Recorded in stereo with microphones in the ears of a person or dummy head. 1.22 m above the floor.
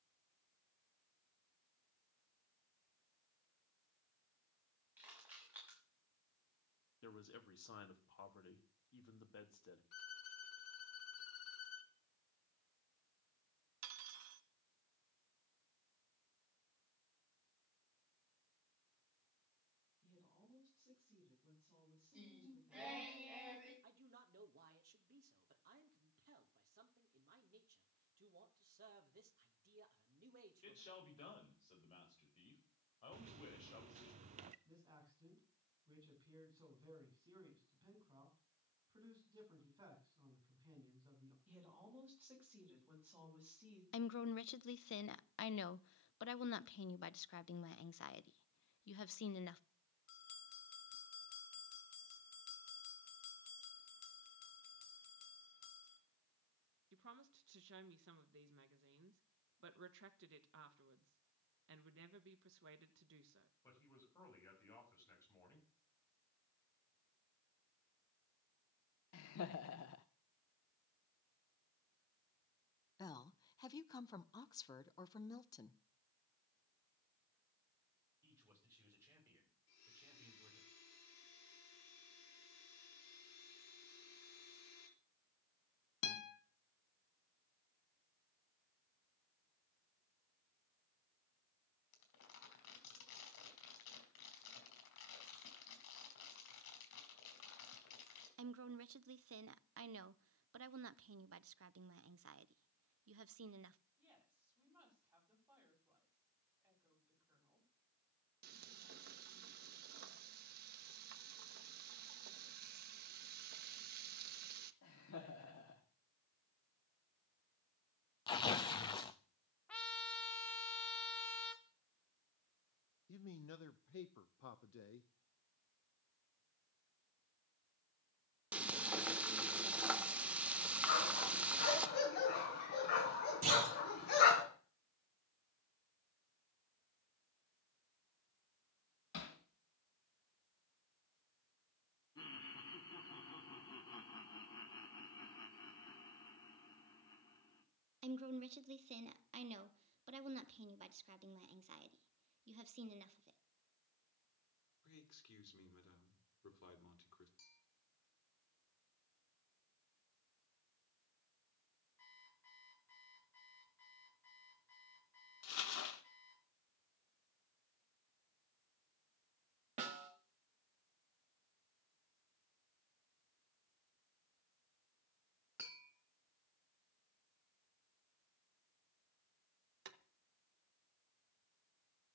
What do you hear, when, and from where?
5.0 s crushing: 10° right (ahead or behind), 7 m
7.0 s a man speaking: 60° left (ahead or behind), 2 m
9.9 s a violin: 65° left (ahead or behind), 1.7 m
13.8 s cutlery clinking: 75° right (ahead or behind), 1.1 m
20.0 s a woman speaking: 20° left (ahead or behind), 9 m
22.1 s singing: 5° right (ahead or behind), 5.5 m
23.8 s a man speaking: 50° right (ahead or behind), 2.0 m
30.6 s a man speaking: 35° left (ahead or behind), 6 m
33.1 s a microwave: 40° right (ahead or behind), 0.6 m
34.6 s a man speaking: 25° right (ahead or behind), 7 m
41.5 s a woman speaking: 10° right (ahead or behind), 7 m
43.9 s a woman speaking: 65° left (ahead or behind), 0.8 m
50.1 s a bell: 40° left (ahead or behind), 1.1 m
56.9 s a woman speaking: 60° right (ahead or behind), 1.0 m
63.6 s a man speaking: 15° left (ahead or behind), 6.5 m
69.1 s laughter: 75° left (ahead or behind), 0.7 m
73.0 s a woman speaking: 20° left (ahead or behind), 0.6 m
78.2 s a man speaking: 15° right (ahead or behind), 7.5 m
79.7 s a blender: 80° left, 5 m
86.0 s a guitar: 75° left (ahead or behind), 3.5 m
91.9 s crumpling: 75° left (ahead or behind), 4 m
98.4 s a woman speaking: 65° right (ahead or behind), 0.6 m
104.0 s a woman speaking: 10° right (ahead or behind), 10 m
108.4 s frying: 50° right (ahead or behind), 1.1 m
114.8 s laughter: 80° left, 3.5 m
118.3 s tearing paper: 20° left (ahead or behind), 0.7 m
119.7 s a trumpet: 5° left (ahead or behind), 1.4 m
123.1 s a man speaking: 65° left (ahead or behind), 0.7 m
128.5 s frying: 5° right (ahead or behind), 0.7 m
130.9 s a dog barking: 50° left (ahead or behind), 3.5 m
133.4 s a clunk: 40° right (ahead or behind), 4 m
139.1 s hammering: 65° left (ahead or behind), 2.5 m
142.2 s laughter: 20° left (ahead or behind), 2.5 m
148.0 s a woman speaking: 30° right (ahead or behind), 1.1 m
154.8 s a man speaking: 80° left, 3.5 m
157.4 s a bell: 80° left, 5 m
162.0 s an alarm clock: 10° left (ahead or behind), 9 m
165.4 s crumpling: 75° left (ahead or behind), 1.6 m
169.8 s a snare drum: 35° right (ahead or behind), 1.8 m
175.6 s tapping: 10° right (ahead or behind), 3 m
179.8 s boiling: 55° right (ahead or behind), 1.2 m